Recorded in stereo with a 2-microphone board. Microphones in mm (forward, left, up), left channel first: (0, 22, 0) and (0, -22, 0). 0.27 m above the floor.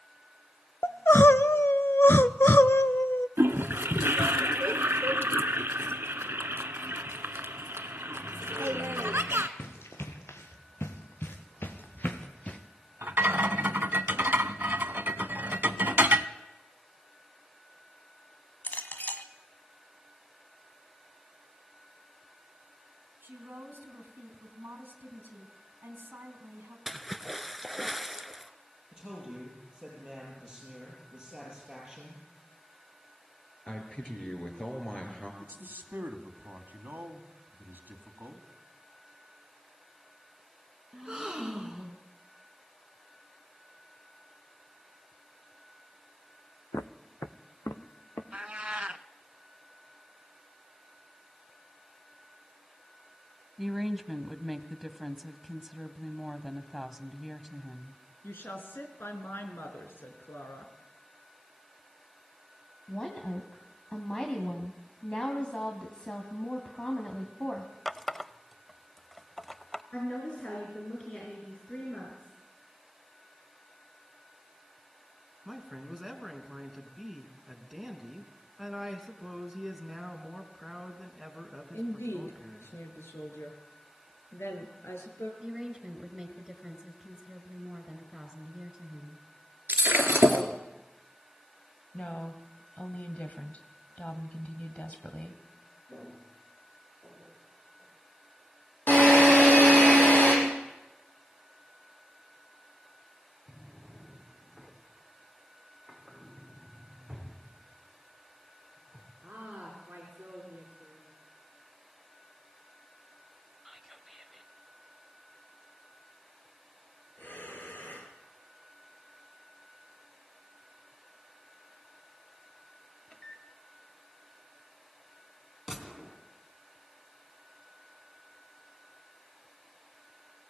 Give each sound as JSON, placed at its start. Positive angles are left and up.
{"t": 0.8, "sound": "crying", "side_deg": 65, "distance_m": 0.6}
{"t": 3.4, "sound": "a toilet flushing", "side_deg": -65, "distance_m": 1.3}
{"t": 9.6, "sound": "running footsteps", "side_deg": 85, "distance_m": 3.5}
{"t": 13.0, "sound": "a rattle", "side_deg": -50, "distance_m": 0.8}
{"t": 18.6, "sound": "a clink", "side_deg": 50, "distance_m": 1.2}
{"t": 23.2, "sound": "a woman speaking", "side_deg": -60, "distance_m": 3.0}
{"t": 26.9, "sound": "a splash", "side_deg": -5, "distance_m": 1.4}
{"t": 28.9, "sound": "a man speaking", "side_deg": -20, "distance_m": 7.0}
{"t": 33.7, "sound": "a man speaking", "side_deg": 25, "distance_m": 4.5}
{"t": 35.4, "sound": "a man speaking", "side_deg": -50, "distance_m": 2.5}
{"t": 40.9, "sound": "a gasp", "side_deg": -20, "distance_m": 2.5}
{"t": 46.7, "sound": "footsteps", "side_deg": 70, "distance_m": 1.2}
{"t": 48.3, "sound": "a cat meowing", "side_deg": -30, "distance_m": 0.7}
{"t": 53.6, "sound": "a woman speaking", "side_deg": -5, "distance_m": 1.3}
{"t": 58.2, "sound": "a woman speaking", "side_deg": 60, "distance_m": 3.5}
{"t": 62.9, "sound": "a woman speaking", "side_deg": 25, "distance_m": 1.8}
{"t": 67.8, "sound": "a running tap", "side_deg": 10, "distance_m": 0.6}
{"t": 69.9, "sound": "a woman speaking", "side_deg": 25, "distance_m": 4.5}
{"t": 75.5, "sound": "a man speaking", "side_deg": -5, "distance_m": 3.0}
{"t": 81.7, "sound": "a woman speaking", "side_deg": 75, "distance_m": 5.0}
{"t": 85.4, "sound": "a woman speaking", "side_deg": -15, "distance_m": 4.0}
{"t": 89.7, "sound": "breaking glass", "side_deg": -55, "distance_m": 3.0}
{"t": 91.9, "sound": "a woman speaking", "side_deg": 35, "distance_m": 1.6}
{"t": 95.9, "sound": "footsteps", "side_deg": 35, "distance_m": 8.5}
{"t": 98.9, "sound": "a drill", "side_deg": 45, "distance_m": 6.0}
{"t": 103.5, "sound": "a drawer", "side_deg": -10, "distance_m": 6.0}
{"t": 109.2, "sound": "a woman speaking", "side_deg": -45, "distance_m": 4.0}
{"t": 113.7, "sound": "whispering", "side_deg": -15, "distance_m": 1.0}
{"t": 117.2, "sound": "breathing", "side_deg": 55, "distance_m": 3.0}
{"t": 123.1, "sound": "a microwave", "side_deg": 25, "distance_m": 1.1}
{"t": 125.7, "sound": "a gunshot", "side_deg": 0, "distance_m": 3.0}